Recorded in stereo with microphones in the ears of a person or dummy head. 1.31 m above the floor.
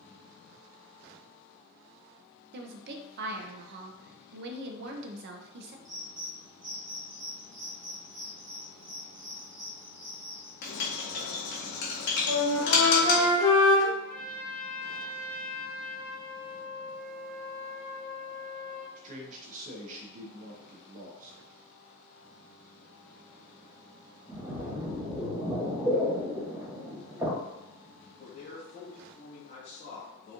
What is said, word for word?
There was a big fire in the hall, and when he had warmed himself, he said, strange to say, she did not get lost. For there full before me I saw, though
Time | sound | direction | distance
2.5 | a woman speaking | 55° right (ahead or behind) | 0.6 m
5.8 | a bird | 35° right (ahead or behind) | 0.8 m
10.6 | writing | 55° left (ahead or behind) | 1.0 m
12.3 | a flute | 40° left (ahead or behind) | 1.8 m
14.0 | a trumpet | 35° left (ahead or behind) | 2.0 m
19.0 | a man speaking | 40° right (ahead or behind) | 0.8 m
24.3 | a splash | 15° right (ahead or behind) | 1.2 m
28.2 | a man speaking | 30° left (ahead or behind) | 1.6 m